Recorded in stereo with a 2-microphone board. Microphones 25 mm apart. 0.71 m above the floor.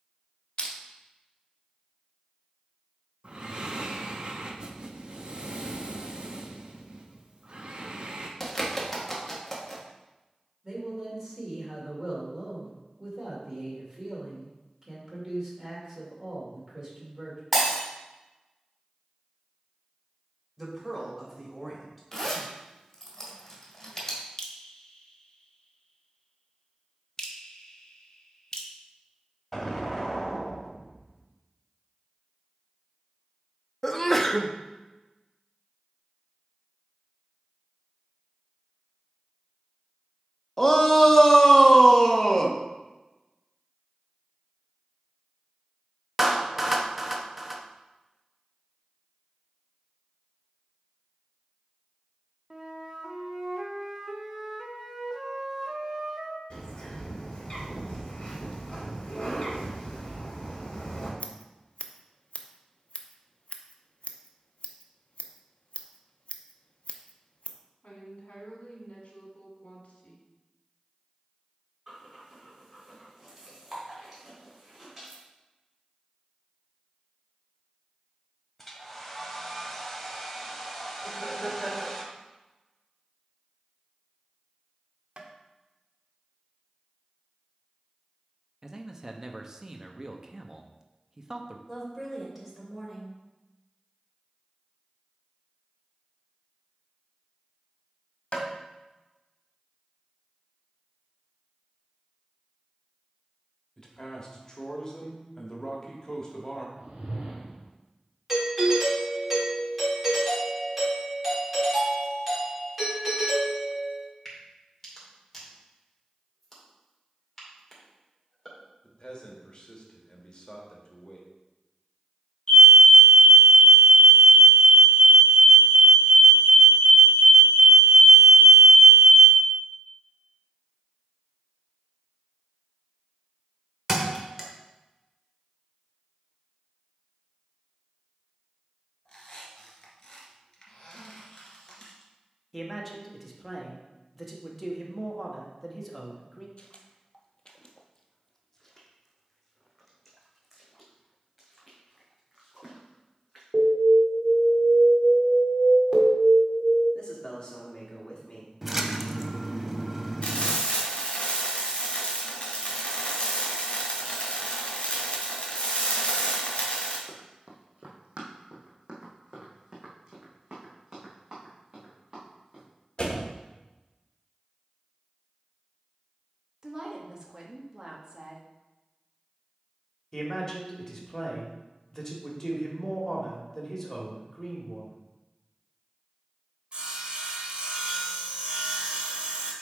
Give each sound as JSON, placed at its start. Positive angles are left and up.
{"t": 0.6, "sound": "crushing", "side_deg": 45, "distance_m": 0.9}
{"t": 3.2, "sound": "breathing", "side_deg": -40, "distance_m": 0.7}
{"t": 8.4, "sound": "a bird", "side_deg": 10, "distance_m": 1.3}
{"t": 10.6, "sound": "a man speaking", "side_deg": -25, "distance_m": 3.0}
{"t": 17.5, "sound": "breaking glass", "side_deg": 5, "distance_m": 3.0}
{"t": 20.6, "sound": "a man speaking", "side_deg": -10, "distance_m": 2.5}
{"t": 22.1, "sound": "a zipper", "side_deg": 15, "distance_m": 1.8}
{"t": 24.4, "sound": "dripping", "side_deg": 30, "distance_m": 0.9}
{"t": 29.5, "sound": "an explosion", "side_deg": 5, "distance_m": 1.5}
{"t": 33.8, "sound": "a sneeze", "side_deg": 10, "distance_m": 0.6}
{"t": 40.6, "sound": "a shout", "side_deg": 15, "distance_m": 0.9}
{"t": 46.2, "sound": "a clap", "side_deg": -10, "distance_m": 0.6}
{"t": 52.5, "sound": "a flute", "side_deg": -15, "distance_m": 0.7}
{"t": 56.5, "sound": "a bird", "side_deg": 35, "distance_m": 3.0}
{"t": 61.2, "sound": "scissors", "side_deg": 55, "distance_m": 0.6}
{"t": 67.8, "sound": "a woman speaking", "side_deg": 60, "distance_m": 1.8}
{"t": 71.9, "sound": "breathing", "side_deg": -15, "distance_m": 3.0}
{"t": 78.6, "sound": "a hair dryer", "side_deg": 5, "distance_m": 1.0}
{"t": 81.0, "sound": "laughter", "side_deg": 0, "distance_m": 3.0}
{"t": 85.2, "sound": "tapping", "side_deg": -50, "distance_m": 1.0}
{"t": 88.6, "sound": "a man speaking", "side_deg": -20, "distance_m": 0.6}
{"t": 91.7, "sound": "a woman speaking", "side_deg": -5, "distance_m": 2.5}
{"t": 98.3, "sound": "tapping", "side_deg": 50, "distance_m": 1.6}
{"t": 103.8, "sound": "a man speaking", "side_deg": 25, "distance_m": 1.4}
{"t": 106.8, "sound": "a whoosh", "side_deg": -70, "distance_m": 2.5}
{"t": 108.3, "sound": "a doorbell", "side_deg": -5, "distance_m": 2.5}
{"t": 114.2, "sound": "a crack", "side_deg": 10, "distance_m": 2.0}
{"t": 118.8, "sound": "a man speaking", "side_deg": 40, "distance_m": 1.4}
{"t": 122.5, "sound": "a fire alarm", "side_deg": 35, "distance_m": 1.7}
{"t": 133.9, "sound": "a thud", "side_deg": -20, "distance_m": 1.0}
{"t": 139.1, "sound": "a squeak", "side_deg": 25, "distance_m": 1.8}
{"t": 142.5, "sound": "a man speaking", "side_deg": 0, "distance_m": 1.2}
{"t": 146.6, "sound": "footsteps", "side_deg": 45, "distance_m": 0.9}
{"t": 153.5, "sound": "an alarm", "side_deg": -35, "distance_m": 1.7}
{"t": 156.9, "sound": "a man speaking", "side_deg": 35, "distance_m": 1.8}
{"t": 158.6, "sound": "a splash", "side_deg": -10, "distance_m": 0.7}
{"t": 160.2, "sound": "frying", "side_deg": 55, "distance_m": 2.0}
{"t": 167.1, "sound": "running footsteps", "side_deg": -60, "distance_m": 1.5}
{"t": 173.0, "sound": "a door slam", "side_deg": 40, "distance_m": 1.2}
{"t": 176.6, "sound": "a woman speaking", "side_deg": -30, "distance_m": 1.2}
{"t": 180.1, "sound": "a man speaking", "side_deg": 20, "distance_m": 1.7}
{"t": 186.7, "sound": "sawing", "side_deg": -50, "distance_m": 1.4}